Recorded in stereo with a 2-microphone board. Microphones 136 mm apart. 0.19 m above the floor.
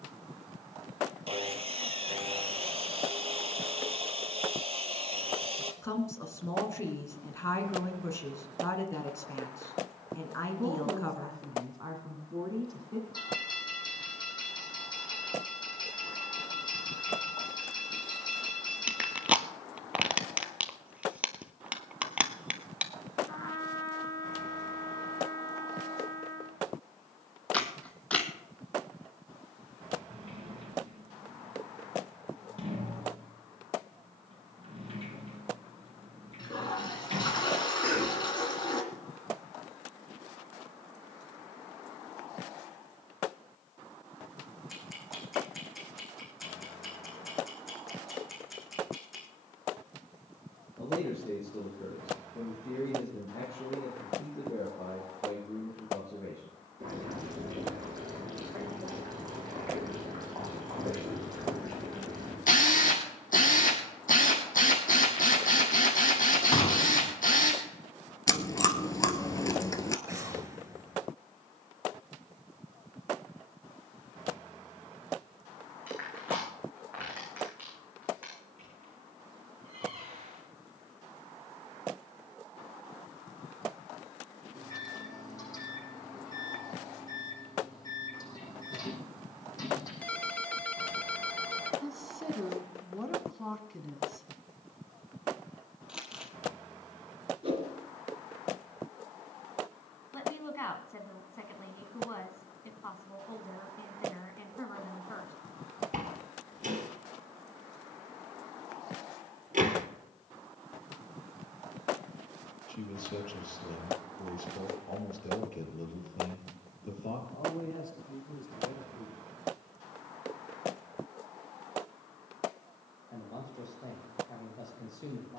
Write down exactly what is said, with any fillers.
Clumps of small trees and high-growing bushes dotted that expanse, an ideal cover. Fasteners are from forty to fifty. A later stage still occurs, when the theory has been actually and completely verified by agreement with observation. Consider what o'clock it is. Let me look out, said the second lady, who was, if possible, older and thinner and primmer than the first. She was such a slim, graceful, almost delicate little thing. The thought all we ask of people is to let us be. And the monstrous thing, having thus consumed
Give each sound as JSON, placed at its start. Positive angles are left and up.
{"t": 1.3, "sound": "sawing", "side_deg": -50, "distance_m": 1.0}
{"t": 5.8, "sound": "a woman speaking", "side_deg": 20, "distance_m": 2.5}
{"t": 10.6, "sound": "a woman speaking", "side_deg": -30, "distance_m": 2.0}
{"t": 13.1, "sound": "a bell", "side_deg": 35, "distance_m": 5.5}
{"t": 18.9, "sound": "crushing", "side_deg": -10, "distance_m": 0.8}
{"t": 23.3, "sound": "a trumpet", "side_deg": 25, "distance_m": 1.8}
{"t": 27.5, "sound": "a camera shutter", "side_deg": 10, "distance_m": 1.5}
{"t": 30.1, "sound": "a sliding door", "side_deg": -40, "distance_m": 3.5}
{"t": 36.4, "sound": "a toilet flushing", "side_deg": 35, "distance_m": 2.5}
{"t": 37.8, "sound": "a cough", "side_deg": -15, "distance_m": 9.5}
{"t": 44.7, "sound": "ticking", "side_deg": 0, "distance_m": 5.0}
{"t": 50.8, "sound": "a man speaking", "side_deg": 25, "distance_m": 4.0}
{"t": 56.8, "sound": "boiling", "side_deg": -30, "distance_m": 9.0}
{"t": 62.5, "sound": "a drill", "side_deg": 80, "distance_m": 3.5}
{"t": 66.5, "sound": "a gunshot", "side_deg": 45, "distance_m": 0.5}
{"t": 68.3, "sound": "chewing", "side_deg": 25, "distance_m": 0.9}
{"t": 70.1, "sound": "an explosion", "side_deg": -25, "distance_m": 1.3}
{"t": 75.9, "sound": "crushing", "side_deg": -15, "distance_m": 10.0}
{"t": 78.4, "sound": "a squeak", "side_deg": -45, "distance_m": 5.0}
{"t": 84.5, "sound": "a microwave", "side_deg": 25, "distance_m": 7.0}
{"t": 90.0, "sound": "a ringtone", "side_deg": 10, "distance_m": 0.6}
{"t": 91.8, "sound": "a woman speaking", "side_deg": 0, "distance_m": 1.6}
{"t": 95.9, "sound": "crumpling", "side_deg": -5, "distance_m": 1.6}
{"t": 97.4, "sound": "a whoosh", "side_deg": -40, "distance_m": 3.0}
{"t": 100.1, "sound": "a woman speaking", "side_deg": 20, "distance_m": 1.8}
{"t": 105.9, "sound": "a door slam", "side_deg": -75, "distance_m": 2.5}
{"t": 112.7, "sound": "a man speaking", "side_deg": 75, "distance_m": 5.5}
{"t": 117.3, "sound": "a man speaking", "side_deg": 75, "distance_m": 5.5}
{"t": 123.1, "sound": "a man speaking", "side_deg": 25, "distance_m": 5.0}